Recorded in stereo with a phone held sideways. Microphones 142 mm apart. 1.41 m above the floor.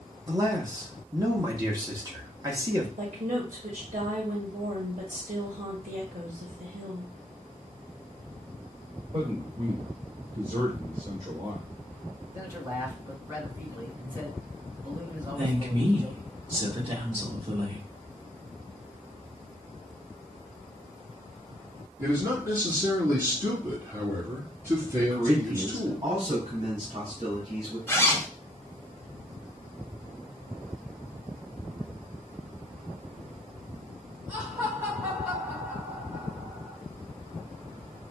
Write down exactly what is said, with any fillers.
Alas, no, my dear sister. I see a... Like notes which die when born, but still haunt the echoes of the hill. Pleasant queen, deserted in the central arm. The senator laughed, but rather feebly, and said, the balloon is always... Thank me, said the damsel of the lake. It is not necessarily stupid, however, to fail in his tool. Also commenced hostilities with...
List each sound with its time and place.
0.3 s a man speaking: 25° right (ahead or behind), 1.0 m
3.0 s a woman speaking: 70° right (ahead or behind), 0.9 m
9.1 s a man speaking: 45° right (ahead or behind), 1.8 m
12.3 s a man speaking: 30° right (ahead or behind), 2.5 m
15.4 s a woman speaking: 40° right (ahead or behind), 1.4 m
22.0 s a man speaking: 30° right (ahead or behind), 3 m
25.0 s a man speaking: 40° right (ahead or behind), 2.5 m
27.9 s a zipper: 15° left (ahead or behind), 0.5 m
34.3 s laughter: 15° right (ahead or behind), 1.9 m